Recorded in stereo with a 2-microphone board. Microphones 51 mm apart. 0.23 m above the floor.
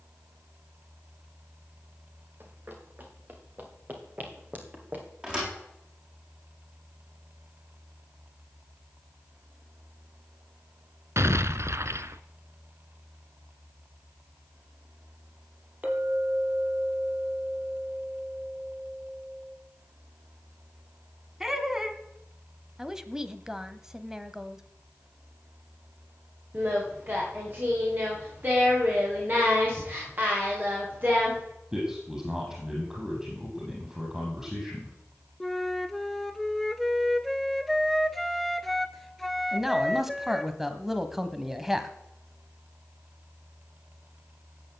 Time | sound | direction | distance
2.4 | running footsteps | 45° right (ahead or behind) | 3.5 m
5.2 | a thud | 20° right (ahead or behind) | 7.5 m
11.2 | an explosion | 75° right (ahead or behind) | 0.8 m
15.8 | a clink | 35° right (ahead or behind) | 3.5 m
21.4 | laughter | 10° right (ahead or behind) | 1.9 m
22.8 | a woman speaking | 10° right (ahead or behind) | 1.1 m
26.5 | singing | 40° right (ahead or behind) | 8 m
31.7 | a man speaking | 10° right (ahead or behind) | 7.5 m
35.4 | a flute | 5° left (ahead or behind) | 0.7 m
39.5 | a man speaking | 10° right (ahead or behind) | 1.3 m